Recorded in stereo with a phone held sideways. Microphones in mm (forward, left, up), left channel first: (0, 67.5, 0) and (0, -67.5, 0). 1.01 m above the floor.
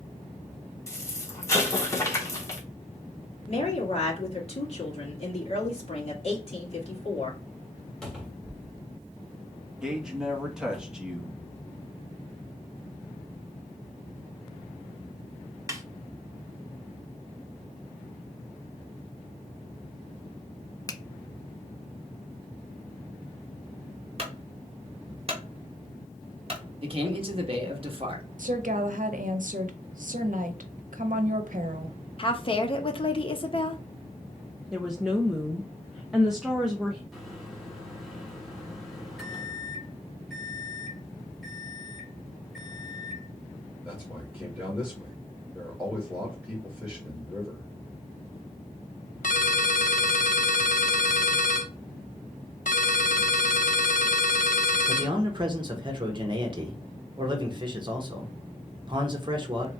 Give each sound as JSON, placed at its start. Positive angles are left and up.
{"t": 0.9, "sound": "an explosion", "side_deg": 20, "distance_m": 1.3}
{"t": 3.5, "sound": "a woman speaking", "side_deg": 45, "distance_m": 2.0}
{"t": 8.0, "sound": "a cupboard door", "side_deg": 0, "distance_m": 1.6}
{"t": 9.8, "sound": "a man speaking", "side_deg": -5, "distance_m": 1.2}
{"t": 15.7, "sound": "a snare drum", "side_deg": -25, "distance_m": 0.6}
{"t": 20.9, "sound": "a finger snap", "side_deg": 25, "distance_m": 0.5}
{"t": 24.2, "sound": "a clunk", "side_deg": -45, "distance_m": 1.4}
{"t": 26.8, "sound": "a man speaking", "side_deg": -40, "distance_m": 1.1}
{"t": 28.4, "sound": "a woman speaking", "side_deg": -70, "distance_m": 0.7}
{"t": 32.2, "sound": "a woman speaking", "side_deg": 40, "distance_m": 0.8}
{"t": 34.7, "sound": "a woman speaking", "side_deg": -5, "distance_m": 0.6}
{"t": 37.1, "sound": "a microwave", "side_deg": 0, "distance_m": 1.4}
{"t": 43.9, "sound": "a man speaking", "side_deg": -5, "distance_m": 1.6}
{"t": 49.2, "sound": "a ringtone", "side_deg": 70, "distance_m": 0.8}
{"t": 54.9, "sound": "a man speaking", "side_deg": -35, "distance_m": 1.1}